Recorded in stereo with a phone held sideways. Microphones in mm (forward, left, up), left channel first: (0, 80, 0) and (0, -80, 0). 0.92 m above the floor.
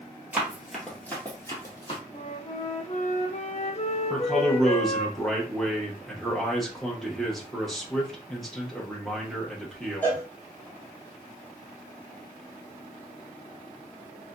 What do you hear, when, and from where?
0.3 s running footsteps: 10° right (ahead or behind), 1.3 m; by 2.0 s 30° left (ahead or behind), 1.8 m
2.1 s a flute: 45° left (ahead or behind), 0.6 m
4.1 s a man speaking: centre (ahead or behind), 1.0 m
10.0 s a cowbell: 10° left (ahead or behind), 1.2 m